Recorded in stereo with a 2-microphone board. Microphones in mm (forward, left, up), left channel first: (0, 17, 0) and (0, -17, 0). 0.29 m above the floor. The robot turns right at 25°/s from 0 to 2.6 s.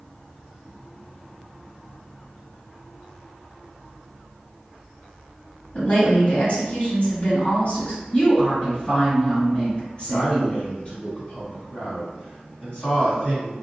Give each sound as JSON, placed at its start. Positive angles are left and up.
{"t": 5.7, "sound": "a woman speaking", "side_deg": 45, "distance_m": 1.8}
{"t": 8.1, "sound": "a woman speaking", "side_deg": 40, "distance_m": 2.0}
{"t": 10.1, "sound": "a man speaking", "side_deg": 40, "distance_m": 1.9}